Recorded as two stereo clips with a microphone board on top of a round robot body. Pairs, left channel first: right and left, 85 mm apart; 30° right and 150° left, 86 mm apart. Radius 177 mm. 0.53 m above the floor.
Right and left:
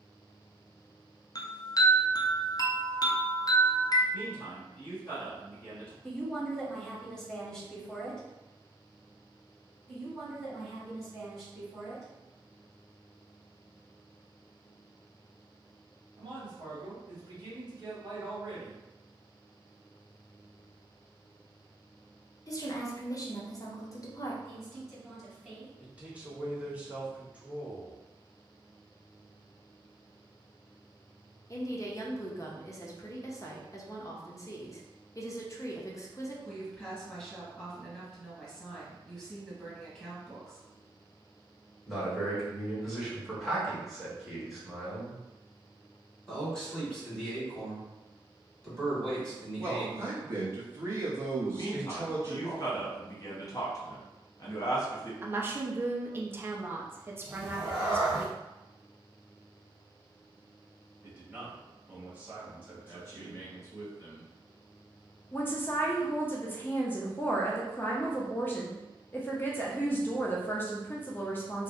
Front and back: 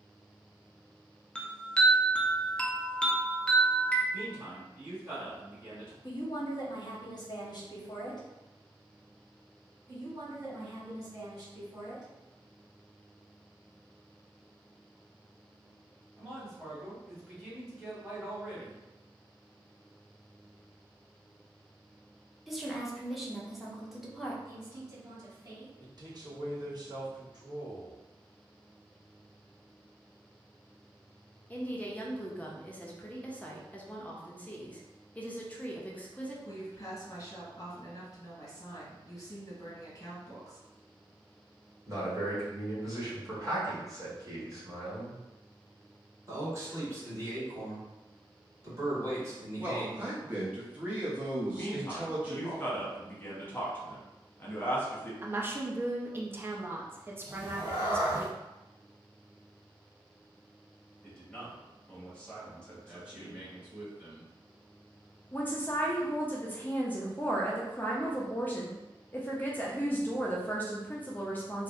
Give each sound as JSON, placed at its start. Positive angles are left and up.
{"t": 1.4, "sound": "a chime", "azimuth_deg": -105, "distance_m": 0.6}
{"t": 4.1, "sound": "a man speaking", "azimuth_deg": -150, "distance_m": 1.4}
{"t": 6.0, "sound": "a woman speaking", "azimuth_deg": -10, "distance_m": 1.0}
{"t": 9.9, "sound": "a woman speaking", "azimuth_deg": -175, "distance_m": 1.7}
{"t": 16.2, "sound": "a man speaking", "azimuth_deg": 75, "distance_m": 1.1}
{"t": 22.5, "sound": "a woman speaking", "azimuth_deg": -120, "distance_m": 0.8}
{"t": 24.4, "sound": "a woman speaking", "azimuth_deg": 180, "distance_m": 1.8}
{"t": 25.8, "sound": "a man speaking", "azimuth_deg": 160, "distance_m": 1.1}
{"t": 31.5, "sound": "a woman speaking", "azimuth_deg": -90, "distance_m": 0.7}
{"t": 36.5, "sound": "a woman speaking", "azimuth_deg": -15, "distance_m": 1.5}
{"t": 41.9, "sound": "a man speaking", "azimuth_deg": 175, "distance_m": 1.5}
{"t": 46.3, "sound": "a man speaking", "azimuth_deg": -170, "distance_m": 1.8}
{"t": 49.6, "sound": "a man speaking", "azimuth_deg": 100, "distance_m": 0.8}
{"t": 51.6, "sound": "a man speaking", "azimuth_deg": -85, "distance_m": 1.2}
{"t": 55.2, "sound": "a woman speaking", "azimuth_deg": 120, "distance_m": 0.6}
{"t": 57.2, "sound": "a cat meowing", "azimuth_deg": -175, "distance_m": 1.4}
{"t": 61.0, "sound": "a man speaking", "azimuth_deg": 35, "distance_m": 1.2}
{"t": 62.9, "sound": "a man speaking", "azimuth_deg": -135, "distance_m": 1.7}
{"t": 65.3, "sound": "a woman speaking", "azimuth_deg": -65, "distance_m": 0.6}